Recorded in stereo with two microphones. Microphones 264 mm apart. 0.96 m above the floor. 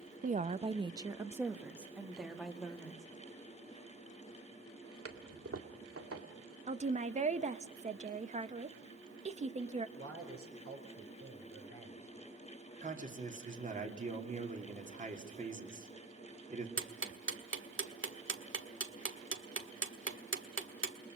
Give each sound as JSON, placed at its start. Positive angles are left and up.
{"t": 0.2, "sound": "a woman speaking", "side_deg": -35, "distance_m": 0.6}
{"t": 5.0, "sound": "a toilet flushing", "side_deg": -60, "distance_m": 2.0}
{"t": 6.7, "sound": "a woman speaking", "side_deg": -25, "distance_m": 1.0}
{"t": 10.0, "sound": "a man speaking", "side_deg": -60, "distance_m": 4.5}
{"t": 12.8, "sound": "a man speaking", "side_deg": -30, "distance_m": 2.5}
{"t": 16.8, "sound": "ticking", "side_deg": -50, "distance_m": 1.5}